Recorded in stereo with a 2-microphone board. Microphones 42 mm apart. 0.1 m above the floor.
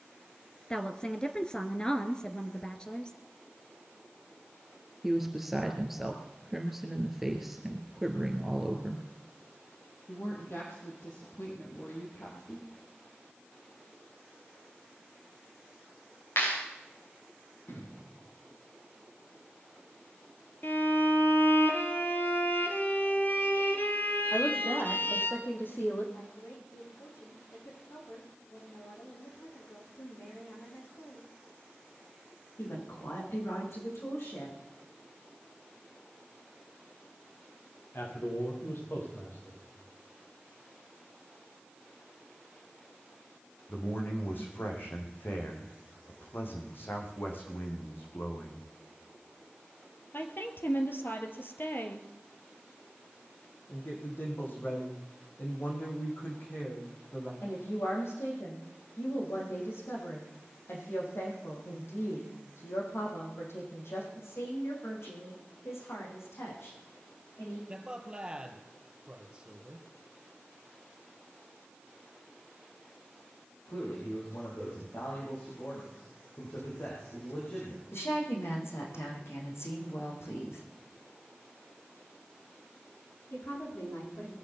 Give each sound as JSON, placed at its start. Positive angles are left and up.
{"t": 0.7, "sound": "a woman speaking", "side_deg": 20, "distance_m": 1.3}
{"t": 5.0, "sound": "a woman speaking", "side_deg": -5, "distance_m": 1.6}
{"t": 10.1, "sound": "a woman speaking", "side_deg": 65, "distance_m": 3.5}
{"t": 16.4, "sound": "a clap", "side_deg": 80, "distance_m": 8.5}
{"t": 17.7, "sound": "an explosion", "side_deg": 85, "distance_m": 10.0}
{"t": 20.6, "sound": "a violin", "side_deg": 50, "distance_m": 1.6}
{"t": 24.3, "sound": "a woman speaking", "side_deg": 50, "distance_m": 3.5}
{"t": 26.1, "sound": "a woman speaking", "side_deg": 75, "distance_m": 6.5}
{"t": 32.6, "sound": "a woman speaking", "side_deg": 75, "distance_m": 8.5}
{"t": 37.9, "sound": "a man speaking", "side_deg": 75, "distance_m": 9.5}
{"t": 43.7, "sound": "a man speaking", "side_deg": 55, "distance_m": 5.0}
{"t": 50.1, "sound": "a woman speaking", "side_deg": 55, "distance_m": 2.0}
{"t": 53.7, "sound": "a man speaking", "side_deg": 50, "distance_m": 6.0}
{"t": 57.4, "sound": "a woman speaking", "side_deg": 70, "distance_m": 5.0}
{"t": 64.2, "sound": "a woman speaking", "side_deg": 75, "distance_m": 7.5}
{"t": 67.7, "sound": "a man speaking", "side_deg": -20, "distance_m": 2.5}
{"t": 73.7, "sound": "a man speaking", "side_deg": 60, "distance_m": 6.0}
{"t": 77.9, "sound": "a woman speaking", "side_deg": 75, "distance_m": 5.5}
{"t": 83.3, "sound": "a woman speaking", "side_deg": 65, "distance_m": 9.5}